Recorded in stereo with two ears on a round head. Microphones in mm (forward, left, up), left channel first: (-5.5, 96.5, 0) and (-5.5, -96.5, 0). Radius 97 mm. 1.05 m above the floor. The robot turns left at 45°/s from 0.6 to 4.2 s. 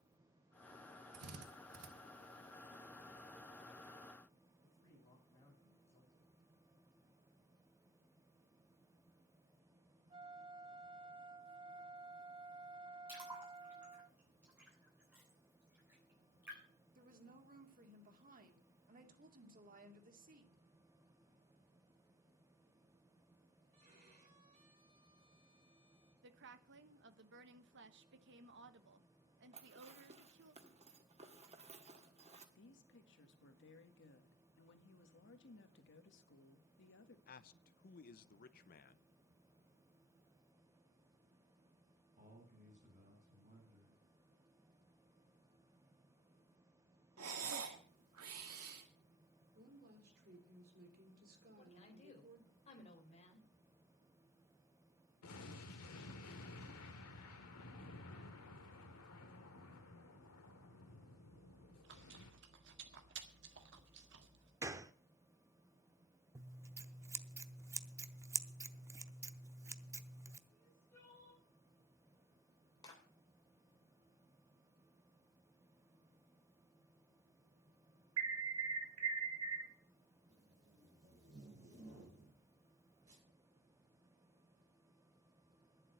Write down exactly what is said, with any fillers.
There was no room for him behind, and I told him to lie under the seat. The crackling of the burning flesh became audible, and the odor peculiar. These pictures were very good, and when he was large enough to go to school, the other asked, "Who is the rich man?" All gazed about in wonder. One last treat he was making to Scott. What can I do? I'm an old man.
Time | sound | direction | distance
1.1 | a drill | 85° right | 2 m
4.6 | a man speaking | 15° left (ahead or behind) | 7.5 m
10.1 | a flute | 20° right (ahead or behind) | 0.6 m
13.1 | a splash | 10° right (ahead or behind) | 7 m
16.9 | a woman speaking | 40° right (ahead or behind) | 2 m
23.7 | a violin | 25° right (ahead or behind) | 8.5 m
26.2 | a woman speaking | 55° right (ahead or behind) | 1.1 m
29.5 | dishes clattering | 30° right (ahead or behind) | 1.7 m
32.5 | a woman speaking | 60° left (ahead or behind) | 1.6 m
37.3 | a man speaking | 45° left (ahead or behind) | 0.7 m
42.2 | a man speaking | 35° right (ahead or behind) | 7 m
47.2 | breathing | 75° right (ahead or behind) | 2 m
49.5 | a woman speaking | 45° right (ahead or behind) | 4 m
51.6 | a woman speaking | 30° left (ahead or behind) | 3.5 m
55.2 | an explosion | 75° left (ahead or behind) | 1.8 m
61.3 | chewing | 55° right (ahead or behind) | 1.8 m
64.6 | a gunshot | 15° right (ahead or behind) | 0.7 m
66.3 | scissors | 15° right (ahead or behind) | 0.6 m
70.5 | crying | 15° left (ahead or behind) | 6 m
72.8 | a clap | 20° left (ahead or behind) | 4 m
78.2 | an alarm | 75° right (ahead or behind) | 2.5 m
80.3 | tape being pulled | 15° right (ahead or behind) | 5.5 m